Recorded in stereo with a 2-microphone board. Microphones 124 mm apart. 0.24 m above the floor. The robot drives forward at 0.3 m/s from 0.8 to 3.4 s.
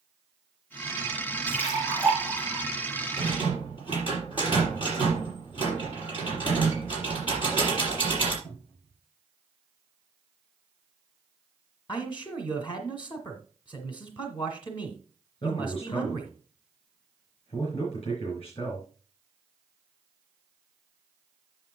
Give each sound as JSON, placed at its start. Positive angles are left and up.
{"t": 1.5, "sound": "a splash", "side_deg": 65, "distance_m": 3.5}
{"t": 3.2, "sound": "a rattle", "side_deg": 45, "distance_m": 5.0}
{"t": 8.4, "sound": "a cupboard door", "side_deg": 80, "distance_m": 7.0}
{"t": 11.9, "sound": "a man speaking", "side_deg": 40, "distance_m": 1.4}
{"t": 15.4, "sound": "a man speaking", "side_deg": 55, "distance_m": 4.5}